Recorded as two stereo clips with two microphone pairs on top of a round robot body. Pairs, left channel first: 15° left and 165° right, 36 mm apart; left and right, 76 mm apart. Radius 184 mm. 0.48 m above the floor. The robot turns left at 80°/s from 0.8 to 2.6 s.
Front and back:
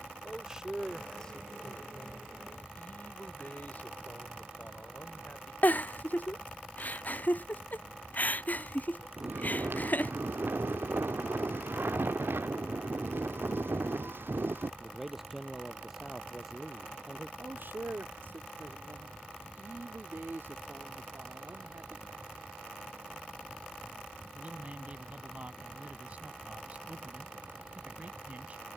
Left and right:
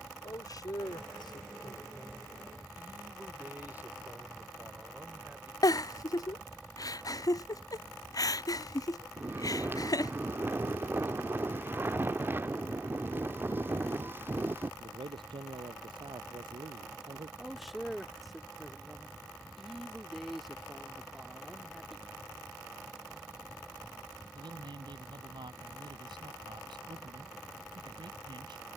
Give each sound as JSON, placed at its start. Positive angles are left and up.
{"t": 0.2, "sound": "a man speaking", "azimuth_deg": 120}
{"t": 5.6, "sound": "a giggle", "azimuth_deg": 50}
{"t": 9.2, "sound": "snoring", "azimuth_deg": -155}
{"t": 14.8, "sound": "a man speaking", "azimuth_deg": -80}
{"t": 17.4, "sound": "a man speaking", "azimuth_deg": 175}
{"t": 24.4, "sound": "a man speaking", "azimuth_deg": -115}